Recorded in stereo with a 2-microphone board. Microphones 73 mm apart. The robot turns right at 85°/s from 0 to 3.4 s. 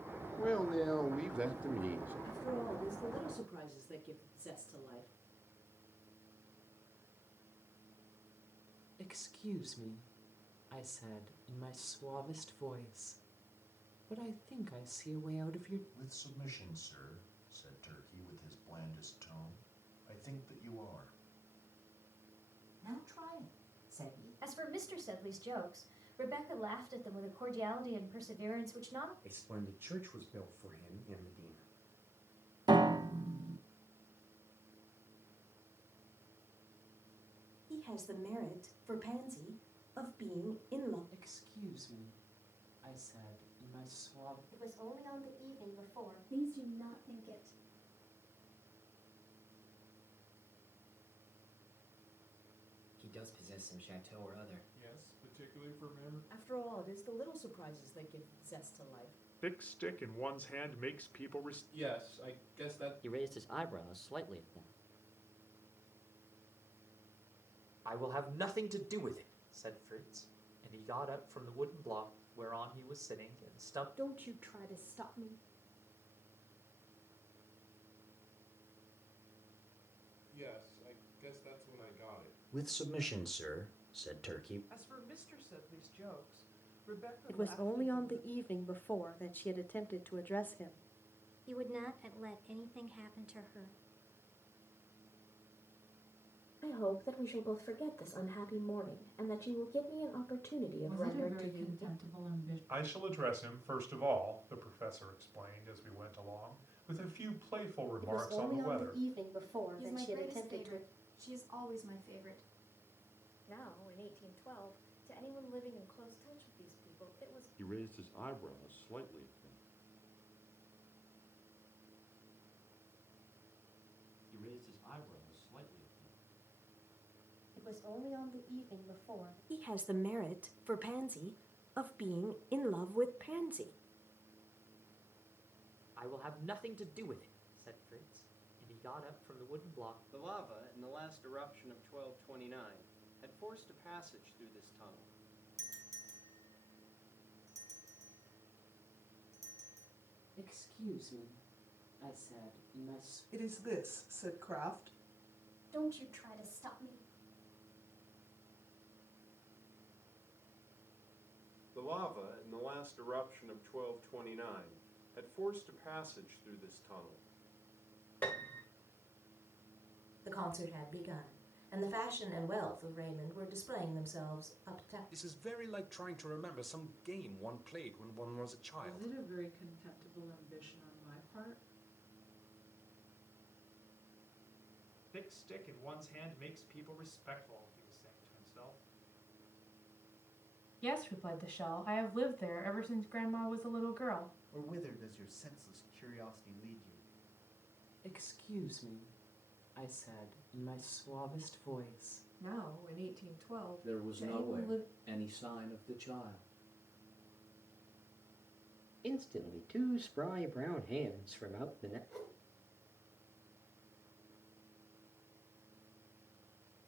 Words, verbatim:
Well, now, leave that to me. After all, it's the little surprises that give zest to life. Excuse me, I said in my suavest voice, but I think I see a way out of your... With submission, sir, said Turkey with his blandest tone. I think that you are. Now try it, said he. As for Mister Sedley's jokes, Rebecca laughed at them with a cordiality and perseverance which not... A splendid church was built for him in Medina. He has the merit, for Pansy, of being in love. Excuse me, I said in my suave... It was only on the evening before. Please do not think it. He does possess some chateau or other. Yes, particularly for men. After all, it is the little surprises that give zest to life. Thick stick in one's hand makes people... Res- yes, I guess that... He raised his eyebrows slightly at them. I will have nothing to do with it, said Fritz, and he got up from the wooden block whereon he was sitting and stumped... Don't you try to stop me. Yes, I guess that's when I got it. With submission, sir, said Turkey. As for Mister Sedley's jokes, Rebecca... It was only on the evening before that she had attempted to address him. You would not let anything happen to her. I hope that we shall both forget this unhappy morning, and that you will give me an opportunity of rendering to you... contemptible ambition? I shall address him, first of all, the professor explained as we went along, with a few playful remarks on the weather. It was only on the evening before that she had attempted to... She is always my favorite. Now, in eighteen twelve, to anyone living in close touch with these people, it was... He raised his eyebrows slightly. He raised his eyebrows slightly. It was only on the evening before. He has the merit, for Pansy, of being in love with Pansy. I will have nothing to do with it, said Fritz, and he got up from the wooden block. The lava, in the last eruption of twelve twenty-nine, had forced a passage through this tunnel. Excuse me, I said in my... It is this, said Kraft. Don't you try to stop me. The lava, in the last eruption of twelve twenty-nine, had forced a passage through this tunnel. The concert had begun, and the fashion and wealth of Raymond were displaying themselves up top. This is very like trying to remember some game one played when one was a child. Was it a very contemptible ambition on my part? Thick stick in one's hand makes people respectful, he was saying to himself. Yes, replied the shell. I have lived there ever since Grandma was a little girl. Or whither does your senseless curiosity lead you? Excuse me, I said in my suavest voice. Now, in eighteen twelve... There was nowhere li- any sign of the child. Instantly, two spry brown hands from out the net...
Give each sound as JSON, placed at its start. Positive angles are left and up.
{"t": 0.4, "sound": "a man speaking", "side_deg": 20, "distance_m": 0.8}
{"t": 2.2, "sound": "a woman speaking", "azimuth_deg": 100, "distance_m": 4.0}
{"t": 9.0, "sound": "a woman speaking", "side_deg": 0, "distance_m": 1.1}
{"t": 15.9, "sound": "a man speaking", "side_deg": 40, "distance_m": 2.0}
{"t": 22.8, "sound": "a woman speaking", "side_deg": -55, "distance_m": 2.5}
{"t": 24.4, "sound": "a woman speaking", "side_deg": -55, "distance_m": 2.5}
{"t": 29.2, "sound": "a man speaking", "side_deg": -30, "distance_m": 1.3}
{"t": 32.7, "sound": "a piano", "side_deg": -80, "distance_m": 0.6}
{"t": 37.7, "sound": "a woman speaking", "side_deg": -40, "distance_m": 1.6}
{"t": 41.1, "sound": "a woman speaking", "side_deg": -55, "distance_m": 3.0}
{"t": 44.5, "sound": "a woman speaking", "side_deg": -50, "distance_m": 3.5}
{"t": 46.3, "sound": "a woman speaking", "side_deg": -45, "distance_m": 5.0}
{"t": 53.0, "sound": "a man speaking", "side_deg": -20, "distance_m": 2.0}
{"t": 54.8, "sound": "a man speaking", "side_deg": -35, "distance_m": 3.0}
{"t": 56.3, "sound": "a woman speaking", "side_deg": 30, "distance_m": 1.5}
{"t": 59.4, "sound": "a man speaking", "side_deg": 20, "distance_m": 0.8}
{"t": 61.7, "sound": "a man speaking", "side_deg": -25, "distance_m": 6.0}
{"t": 63.0, "sound": "a man speaking", "side_deg": 5, "distance_m": 0.8}
{"t": 67.8, "sound": "a man speaking", "side_deg": -50, "distance_m": 1.4}
{"t": 74.0, "sound": "a woman speaking", "side_deg": -25, "distance_m": 0.9}
{"t": 80.3, "sound": "a man speaking", "side_deg": -45, "distance_m": 3.5}
{"t": 82.5, "sound": "a man speaking", "side_deg": 0, "distance_m": 1.0}
{"t": 84.7, "sound": "a woman speaking", "side_deg": -15, "distance_m": 2.0}
{"t": 87.3, "sound": "a woman speaking", "side_deg": 25, "distance_m": 0.8}
{"t": 91.5, "sound": "a woman speaking", "side_deg": -15, "distance_m": 0.8}
{"t": 96.6, "sound": "a woman speaking", "side_deg": 35, "distance_m": 1.2}
{"t": 100.9, "sound": "a woman speaking", "side_deg": -70, "distance_m": 4.5}
{"t": 102.7, "sound": "a man speaking", "side_deg": -45, "distance_m": 2.5}
{"t": 108.0, "sound": "a woman speaking", "side_deg": -65, "distance_m": 2.5}
{"t": 109.8, "sound": "a woman speaking", "side_deg": -50, "distance_m": 3.5}
{"t": 113.5, "sound": "a woman speaking", "side_deg": 25, "distance_m": 1.7}
{"t": 117.6, "sound": "a man speaking", "side_deg": 20, "distance_m": 1.0}
{"t": 124.3, "sound": "a man speaking", "side_deg": -5, "distance_m": 4.5}
{"t": 127.6, "sound": "a woman speaking", "side_deg": -45, "distance_m": 2.5}
{"t": 129.5, "sound": "a woman speaking", "side_deg": -20, "distance_m": 0.9}
{"t": 136.0, "sound": "a man speaking", "side_deg": -20, "distance_m": 0.8}
{"t": 140.1, "sound": "a man speaking", "side_deg": -15, "distance_m": 1.3}
{"t": 145.6, "sound": "a doorbell", "side_deg": -50, "distance_m": 2.5}
{"t": 150.4, "sound": "a woman speaking", "side_deg": -25, "distance_m": 5.5}
{"t": 153.3, "sound": "a woman speaking", "side_deg": -35, "distance_m": 2.5}
{"t": 155.7, "sound": "a woman speaking", "side_deg": -40, "distance_m": 4.0}
{"t": 161.8, "sound": "a man speaking", "side_deg": -30, "distance_m": 1.6}
{"t": 168.2, "sound": "a piano", "side_deg": 20, "distance_m": 1.1}
{"t": 170.2, "sound": "a woman speaking", "side_deg": -45, "distance_m": 3.5}
{"t": 175.1, "sound": "a man speaking", "side_deg": 0, "distance_m": 1.1}
{"t": 178.8, "sound": "a woman speaking", "side_deg": -15, "distance_m": 4.0}
{"t": 185.1, "sound": "a man speaking", "side_deg": 5, "distance_m": 3.0}
{"t": 190.8, "sound": "a woman speaking", "side_deg": 15, "distance_m": 2.5}
{"t": 194.5, "sound": "a man speaking", "side_deg": -5, "distance_m": 1.9}
{"t": 198.0, "sound": "a woman speaking", "side_deg": 25, "distance_m": 1.7}
{"t": 202.4, "sound": "a woman speaking", "side_deg": -70, "distance_m": 3.5}
{"t": 203.8, "sound": "a man speaking", "side_deg": -55, "distance_m": 5.0}
{"t": 209.0, "sound": "a man speaking", "side_deg": -15, "distance_m": 1.1}
{"t": 212.1, "sound": "a whoosh", "side_deg": -5, "distance_m": 4.0}